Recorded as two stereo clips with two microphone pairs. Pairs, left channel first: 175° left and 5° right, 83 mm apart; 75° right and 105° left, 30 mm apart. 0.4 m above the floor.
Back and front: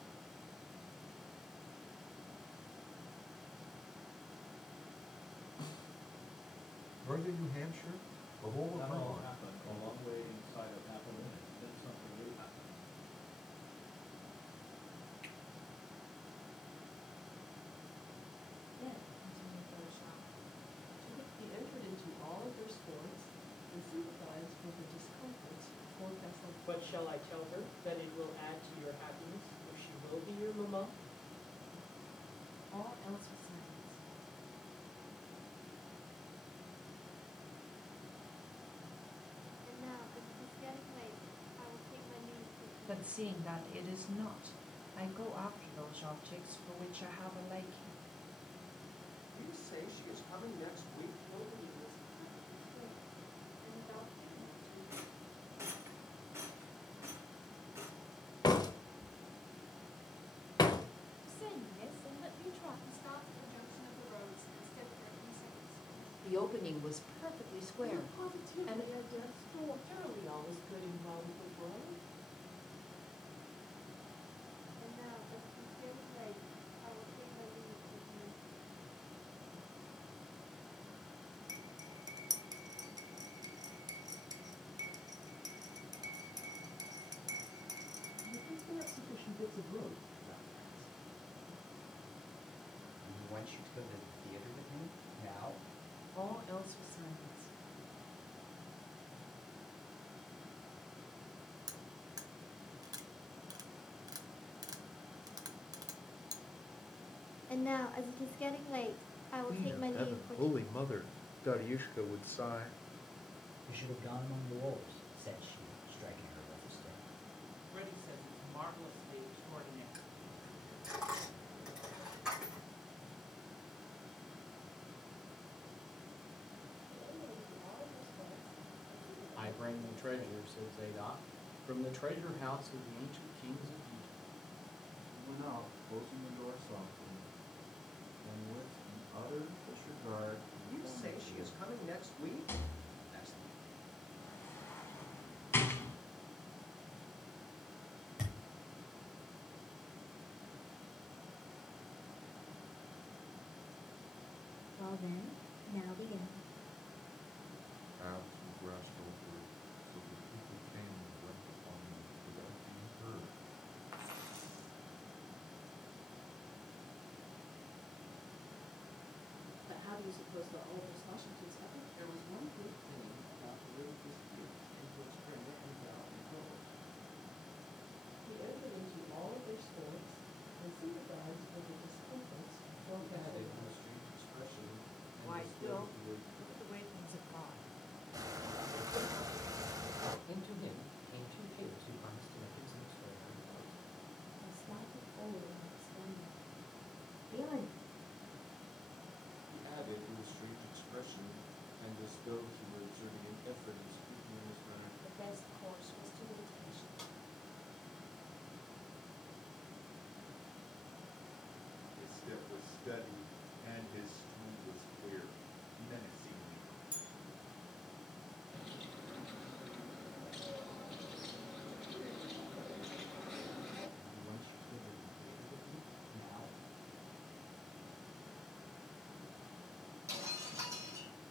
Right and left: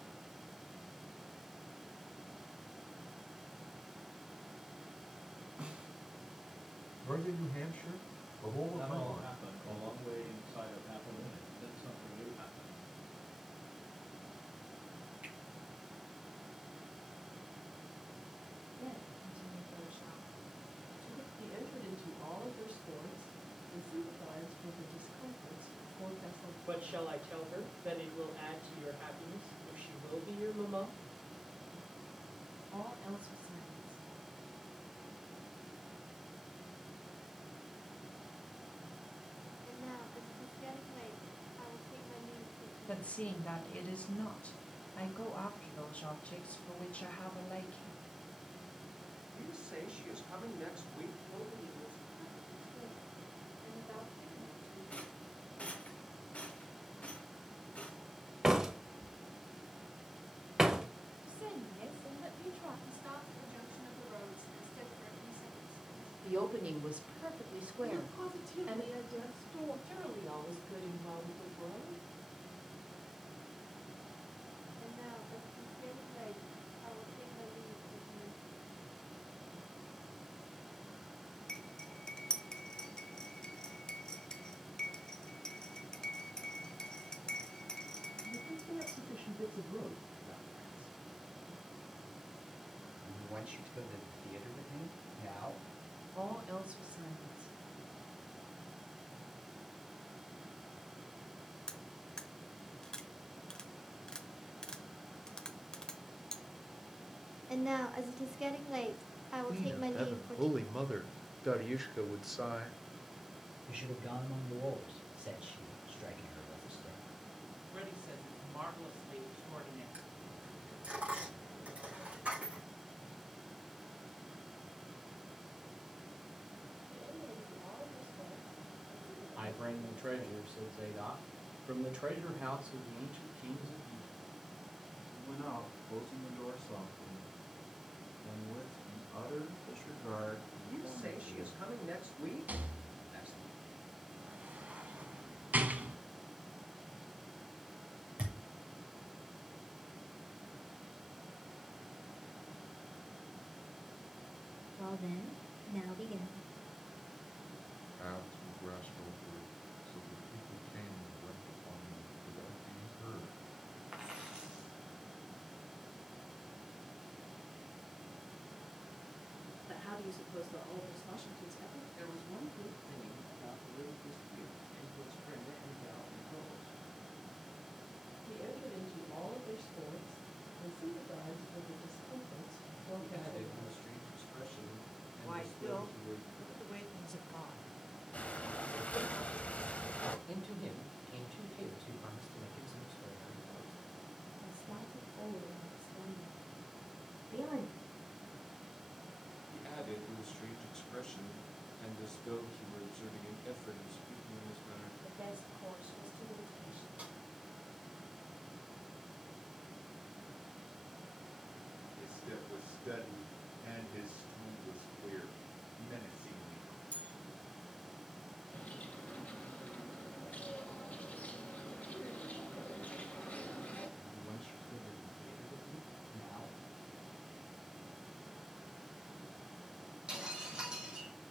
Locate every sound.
5.6 s a snare drum: 155° left, 1.3 m
7.0 s a man speaking: 95° right, 2.5 m
8.8 s a man speaking: 130° left, 2 m
15.2 s a finger snap: 90° left, 5 m
18.8 s a woman speaking: 80° left, 3 m
21.4 s a woman speaking: 100° left, 3.5 m
26.6 s a woman speaking: 105° left, 4.5 m
32.7 s a woman speaking: 115° left, 2.5 m
39.6 s a woman speaking: 70° right, 1.4 m
42.9 s a woman speaking: 75° right, 1.8 m
49.3 s a man speaking: 155° left, 2.0 m
51.2 s a woman speaking: 90° left, 4.5 m
54.9 s a rattle: 50° right, 2 m
58.4 s a door slam: 175° left, 1.0 m
61.2 s a woman speaking: 95° left, 1.7 m
62.9 s a woman speaking: 110° left, 4 m
66.2 s a woman speaking: 95° left, 1.4 m
67.8 s a woman speaking: 160° right, 1.1 m
69.8 s a woman speaking: 70° left, 3 m
74.8 s a woman speaking: 75° left, 3.5 m
81.5 s cutlery clinking: 20° right, 0.8 m
88.2 s a man speaking: 100° left, 3.5 m
93.0 s a man speaking: 70° left, 6 m
96.2 s a woman speaking: 125° left, 2.0 m
101.7 s cutlery clinking: 15° right, 0.7 m
107.5 s a woman speaking: 150° left, 0.8 m
109.5 s a man speaking: straight behind, 0.8 m
113.7 s a man speaking: 60° left, 5 m
117.7 s a woman speaking: 65° left, 3 m
119.9 s a dropped coin: 75° left, 5.5 m
126.9 s a woman speaking: 65° left, 5.5 m
129.4 s a man speaking: 90° left, 2 m
135.2 s a man speaking: 10° left, 3.5 m
140.7 s a man speaking: 80° left, 4.5 m
142.5 s a rattle: 120° left, 0.9 m
148.2 s a thud: 75° left, 3.5 m
154.8 s a woman speaking: 175° right, 1.1 m
158.0 s a man speaking: 50° right, 1.4 m
163.9 s a dropped coin: 50° left, 1.9 m
169.7 s a woman speaking: 20° left, 4 m
171.9 s a woman speaking: 35° left, 4.5 m
178.3 s a woman speaking: 15° left, 2.5 m
183.0 s a man speaking: 5° right, 3 m
185.2 s a man speaking: 140° right, 1.1 m
188.1 s breathing: 45° right, 0.7 m
190.3 s a man speaking: 175° left, 2 m
194.4 s a woman speaking: 75° left, 2.5 m
199.5 s a man speaking: straight ahead, 2 m
205.0 s a woman speaking: 90° left, 5 m
207.0 s a snare drum: 90° left, 3 m
212.0 s a man speaking: 70° left, 5.5 m
216.9 s a bell: 75° right, 1.7 m
218.5 s a bird: 95° right, 1.5 m
224.0 s a man speaking: 5° right, 3.5 m
230.1 s breaking glass: 50° left, 4 m